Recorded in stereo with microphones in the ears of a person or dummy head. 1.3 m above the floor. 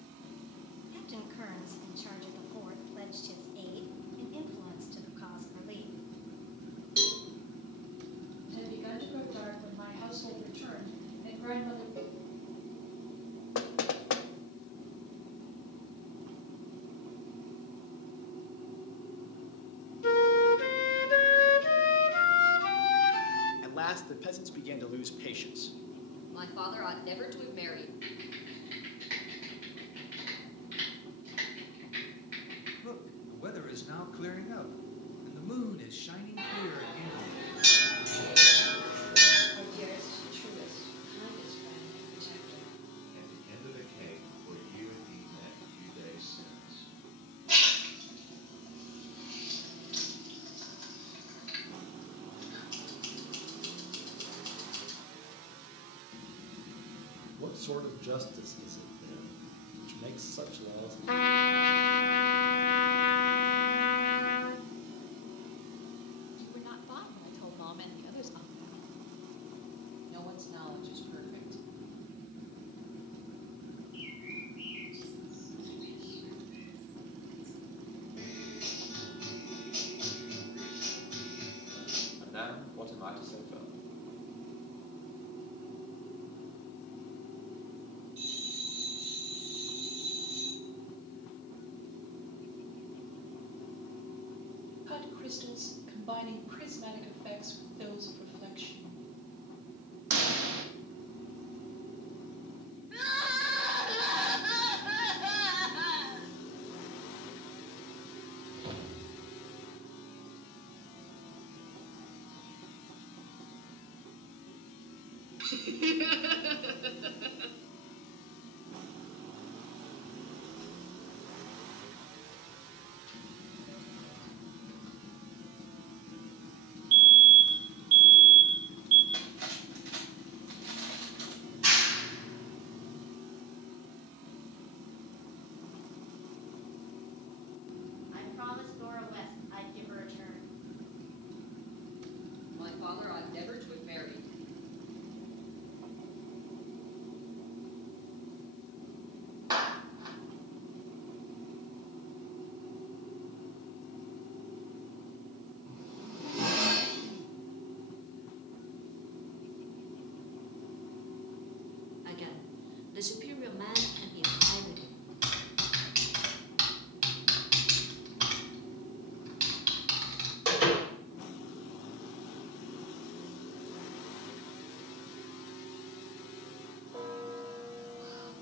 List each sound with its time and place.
0.9 s a woman speaking: 15° right (ahead or behind), 1.0 m
7.0 s a cowbell: 45° right (ahead or behind), 2.5 m
8.5 s a woman speaking: 75° right (ahead or behind), 2.5 m
11.9 s a cowbell: 10° right (ahead or behind), 1.3 m
13.6 s knocking: 70° left (ahead or behind), 0.6 m
20.0 s a flute: 55° left (ahead or behind), 0.9 m
23.6 s a man speaking: 65° left (ahead or behind), 0.6 m
26.3 s a woman speaking: 75° left (ahead or behind), 1.3 m
28.0 s typing on a keyboard: 45° right (ahead or behind), 3.5 m
32.8 s a man speaking: 65° left (ahead or behind), 1.0 m
36.4 s a bell: 60° right (ahead or behind), 3.5 m
39.5 s a woman speaking: 30° right (ahead or behind), 2 m
43.1 s a man speaking: 50° right (ahead or behind), 3.5 m
47.5 s a splash: 35° right (ahead or behind), 1.7 m
52.7 s scissors: 20° right (ahead or behind), 1.3 m
57.4 s a man speaking: 50° right (ahead or behind), 0.7 m
61.1 s a trumpet: 50° left (ahead or behind), 0.8 m
66.4 s a woman speaking: 85° left, 0.8 m
70.1 s a woman speaking: 25° right (ahead or behind), 1.4 m
73.9 s a bird: 45° right (ahead or behind), 2.5 m
78.2 s a guitar: 40° right (ahead or behind), 1.9 m
82.2 s a man speaking: 5° left (ahead or behind), 1.4 m
88.2 s a bell: 35° right (ahead or behind), 1.0 m
94.9 s a woman speaking: 30° right (ahead or behind), 2.5 m
100.1 s a pop: 70° right (ahead or behind), 1.1 m
102.9 s crying: 5° right (ahead or behind), 1.1 m
108.5 s a whoosh: 25° right (ahead or behind), 0.8 m
115.4 s laughter: 65° right (ahead or behind), 0.8 m
120.0 s a child speaking: 60° right (ahead or behind), 3.5 m
126.9 s a fire alarm: 35° right (ahead or behind), 1.0 m
129.1 s cutlery clinking: 65° right (ahead or behind), 1.0 m
131.5 s a clap: 70° right (ahead or behind), 3 m
138.1 s a woman speaking: 40° right (ahead or behind), 4 m
142.5 s a woman speaking: 50° right (ahead or behind), 3.5 m
149.5 s a clap: 20° right (ahead or behind), 1.0 m
155.7 s a zipper: 70° right (ahead or behind), 2.5 m
162.0 s a woman speaking: 60° right (ahead or behind), 1.2 m
163.8 s typing on a keyboard: 45° right (ahead or behind), 1.5 m
170.4 s a door slam: 65° right (ahead or behind), 2.5 m
176.9 s a bell: 15° right (ahead or behind), 0.6 m